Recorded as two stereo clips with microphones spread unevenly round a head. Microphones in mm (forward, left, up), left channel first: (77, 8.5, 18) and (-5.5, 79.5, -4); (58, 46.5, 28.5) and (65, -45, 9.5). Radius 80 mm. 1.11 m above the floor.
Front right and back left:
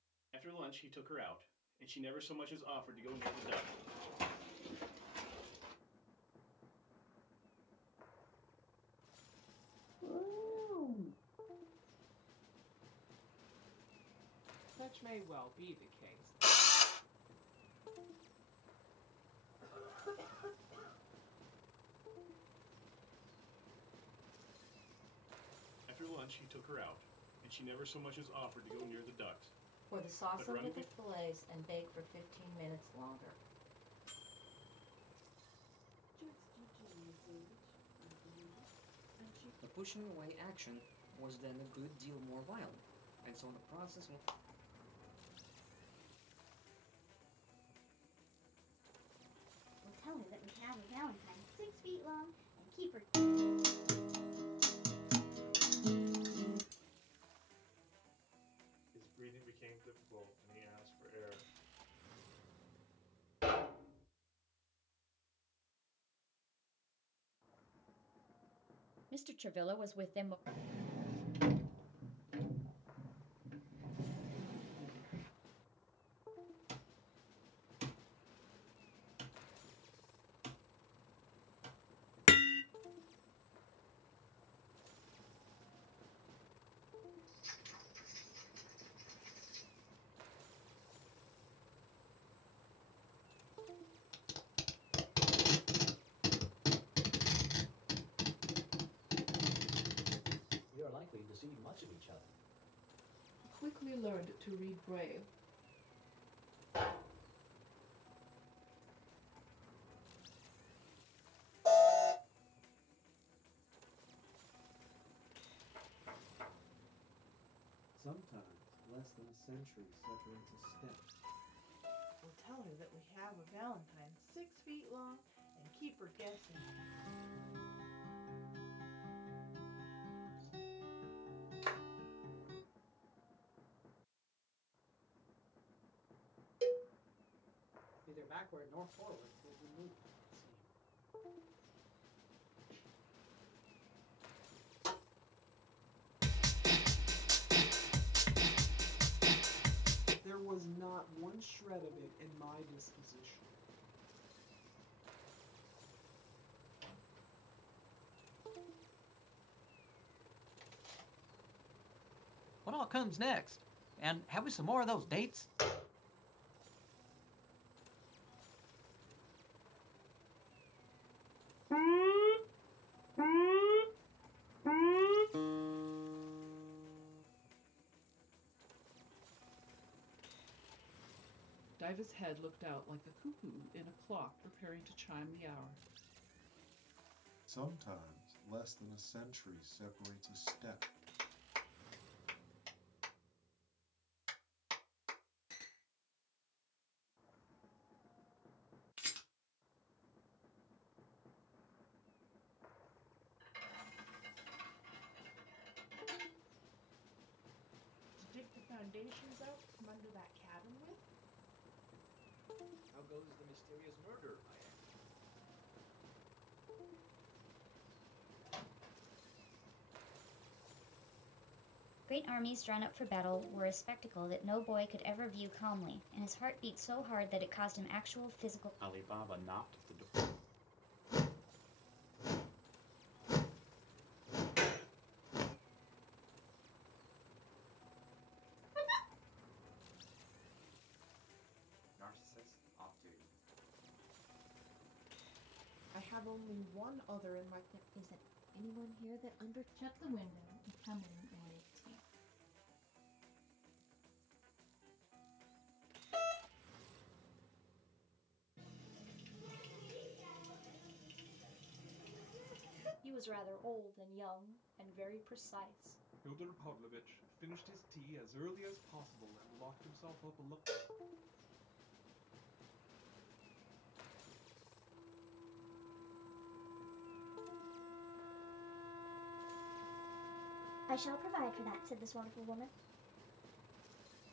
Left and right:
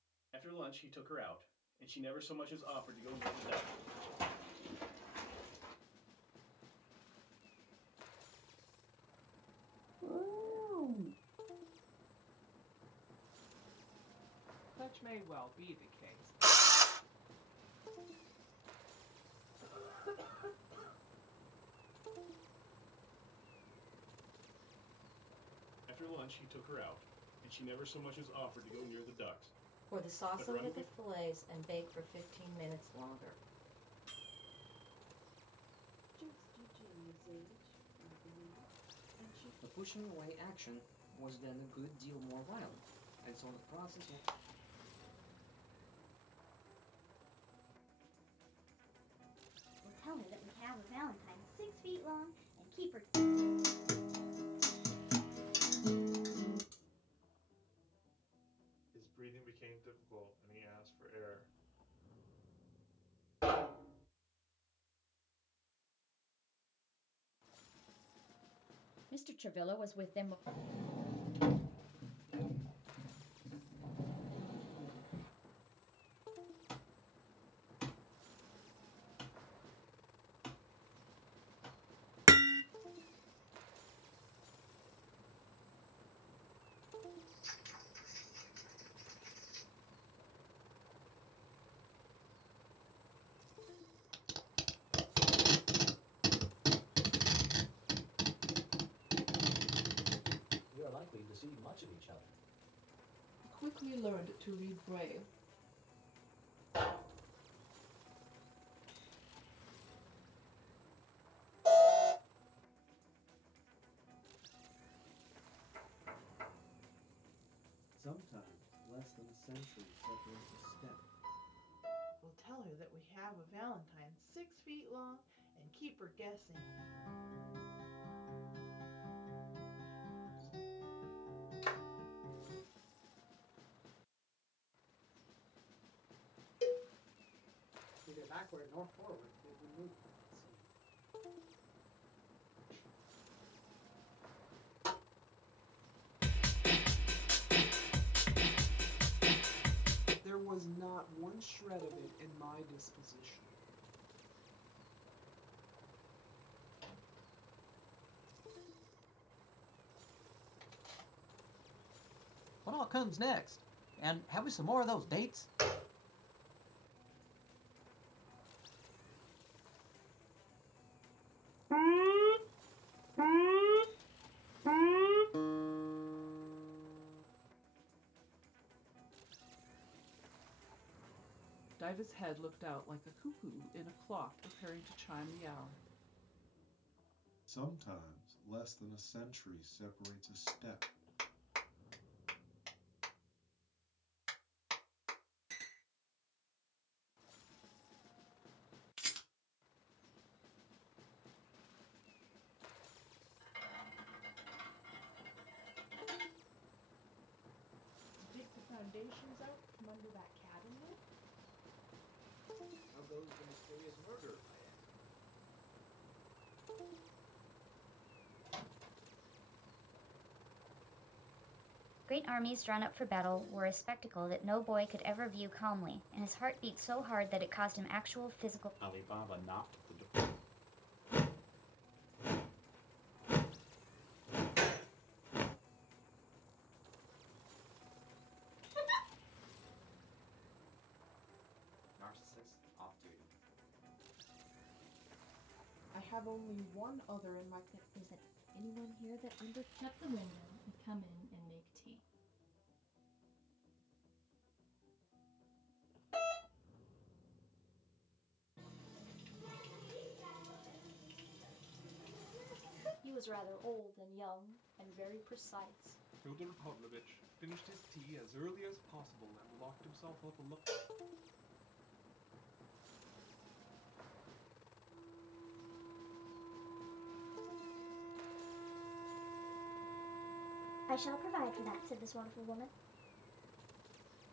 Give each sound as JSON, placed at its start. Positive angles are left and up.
{"t": 0.3, "sound": "a man speaking", "azimuth_deg": 175, "distance_m": 2.0}
{"t": 3.1, "sound": "running footsteps", "azimuth_deg": -155, "distance_m": 2.5}
{"t": 10.0, "sound": "a cat meowing", "azimuth_deg": -60, "distance_m": 0.7}
{"t": 14.8, "sound": "a woman speaking", "azimuth_deg": 175, "distance_m": 1.2}
{"t": 16.4, "sound": "a drill", "azimuth_deg": -25, "distance_m": 0.7}
{"t": 19.6, "sound": "a cough", "azimuth_deg": -125, "distance_m": 1.2}
{"t": 25.9, "sound": "a man speaking", "azimuth_deg": 115, "distance_m": 1.0}
{"t": 29.9, "sound": "a woman speaking", "azimuth_deg": -160, "distance_m": 2.0}
{"t": 34.1, "sound": "a microwave", "azimuth_deg": -150, "distance_m": 3.0}
{"t": 36.1, "sound": "a woman speaking", "azimuth_deg": -175, "distance_m": 2.0}
{"t": 39.6, "sound": "a man speaking", "azimuth_deg": 135, "distance_m": 1.0}
{"t": 44.3, "sound": "a clap", "azimuth_deg": -10, "distance_m": 0.7}
{"t": 49.8, "sound": "a woman speaking", "azimuth_deg": -160, "distance_m": 0.8}
{"t": 53.1, "sound": "a guitar", "azimuth_deg": 105, "distance_m": 0.6}
{"t": 56.7, "sound": "cutlery clinking", "azimuth_deg": 170, "distance_m": 0.6}
{"t": 58.9, "sound": "a man speaking", "azimuth_deg": -165, "distance_m": 2.5}
{"t": 63.4, "sound": "knocking", "azimuth_deg": 170, "distance_m": 1.7}
{"t": 69.1, "sound": "a woman speaking", "azimuth_deg": 125, "distance_m": 0.6}
{"t": 70.5, "sound": "a sliding door", "azimuth_deg": 155, "distance_m": 0.6}
{"t": 76.7, "sound": "an alarm clock", "azimuth_deg": 165, "distance_m": 0.6}
{"t": 82.3, "sound": "hammering", "azimuth_deg": -30, "distance_m": 0.5}
{"t": 87.3, "sound": "scissors", "azimuth_deg": -160, "distance_m": 3.0}
{"t": 94.1, "sound": "tape being pulled", "azimuth_deg": -50, "distance_m": 0.9}
{"t": 100.7, "sound": "a man speaking", "azimuth_deg": -160, "distance_m": 2.5}
{"t": 103.4, "sound": "a woman speaking", "azimuth_deg": -135, "distance_m": 2.5}
{"t": 106.7, "sound": "knocking", "azimuth_deg": -150, "distance_m": 1.7}
{"t": 111.7, "sound": "an alarm", "azimuth_deg": -150, "distance_m": 0.9}
{"t": 115.7, "sound": "knocking", "azimuth_deg": -155, "distance_m": 1.7}
{"t": 118.0, "sound": "a man speaking", "azimuth_deg": 170, "distance_m": 1.1}
{"t": 120.0, "sound": "a piano", "azimuth_deg": 125, "distance_m": 1.5}
{"t": 122.2, "sound": "a woman speaking", "azimuth_deg": -150, "distance_m": 1.3}
{"t": 126.5, "sound": "a guitar", "azimuth_deg": 115, "distance_m": 1.0}
{"t": 131.6, "sound": "a clap", "azimuth_deg": 125, "distance_m": 1.2}
{"t": 136.6, "sound": "a cowbell", "azimuth_deg": 110, "distance_m": 1.2}
{"t": 138.1, "sound": "a man speaking", "azimuth_deg": -175, "distance_m": 2.5}
{"t": 142.7, "sound": "a snare drum", "azimuth_deg": -165, "distance_m": 1.7}
{"t": 144.8, "sound": "a thud", "azimuth_deg": -165, "distance_m": 3.0}
{"t": 146.2, "sound": "a snare drum", "azimuth_deg": 100, "distance_m": 0.6}
{"t": 150.2, "sound": "a woman speaking", "azimuth_deg": -155, "distance_m": 1.1}
{"t": 156.7, "sound": "a microwave", "azimuth_deg": 150, "distance_m": 0.9}
{"t": 160.6, "sound": "a crack", "azimuth_deg": 180, "distance_m": 2.5}
{"t": 162.7, "sound": "a man speaking", "azimuth_deg": 45, "distance_m": 0.7}
{"t": 165.6, "sound": "a gunshot", "azimuth_deg": -25, "distance_m": 0.8}
{"t": 171.7, "sound": "an alarm", "azimuth_deg": -115, "distance_m": 0.7}
{"t": 175.3, "sound": "a guitar", "azimuth_deg": 140, "distance_m": 0.7}
{"t": 181.8, "sound": "a woman speaking", "azimuth_deg": 180, "distance_m": 0.6}
{"t": 187.5, "sound": "a man speaking", "azimuth_deg": 90, "distance_m": 1.2}
{"t": 190.0, "sound": "a clap", "azimuth_deg": -165, "distance_m": 1.4}
{"t": 195.5, "sound": "a clink", "azimuth_deg": -90, "distance_m": 0.8}
{"t": 199.0, "sound": "a rattle", "azimuth_deg": -155, "distance_m": 0.8}
{"t": 203.4, "sound": "a rattle", "azimuth_deg": 180, "distance_m": 1.8}
{"t": 208.2, "sound": "a woman speaking", "azimuth_deg": 140, "distance_m": 0.7}
{"t": 212.9, "sound": "a man speaking", "azimuth_deg": 150, "distance_m": 1.4}
{"t": 218.4, "sound": "a microwave", "azimuth_deg": -135, "distance_m": 1.4}
{"t": 222.1, "sound": "a woman speaking", "azimuth_deg": -15, "distance_m": 0.8}
{"t": 228.8, "sound": "a man speaking", "azimuth_deg": 120, "distance_m": 0.9}
{"t": 230.1, "sound": "a whoosh", "azimuth_deg": 20, "distance_m": 0.6}
{"t": 234.6, "sound": "a gunshot", "azimuth_deg": -140, "distance_m": 1.3}
{"t": 238.8, "sound": "a giggle", "azimuth_deg": -140, "distance_m": 2.5}
{"t": 242.0, "sound": "a man speaking", "azimuth_deg": -145, "distance_m": 2.0}
{"t": 245.9, "sound": "a woman speaking", "azimuth_deg": 140, "distance_m": 1.0}
{"t": 247.7, "sound": "a woman speaking", "azimuth_deg": 170, "distance_m": 0.6}
{"t": 249.8, "sound": "a woman speaking", "azimuth_deg": -130, "distance_m": 1.8}
{"t": 256.1, "sound": "a doorbell", "azimuth_deg": 165, "distance_m": 1.7}
{"t": 258.6, "sound": "a running tap", "azimuth_deg": -175, "distance_m": 0.9}
{"t": 263.0, "sound": "a woman speaking", "azimuth_deg": 175, "distance_m": 1.8}
{"t": 266.2, "sound": "a man speaking", "azimuth_deg": -160, "distance_m": 0.9}
{"t": 270.7, "sound": "a cowbell", "azimuth_deg": -175, "distance_m": 3.0}
{"t": 274.9, "sound": "a flute", "azimuth_deg": 165, "distance_m": 0.9}
{"t": 280.9, "sound": "a woman speaking", "azimuth_deg": 180, "distance_m": 1.0}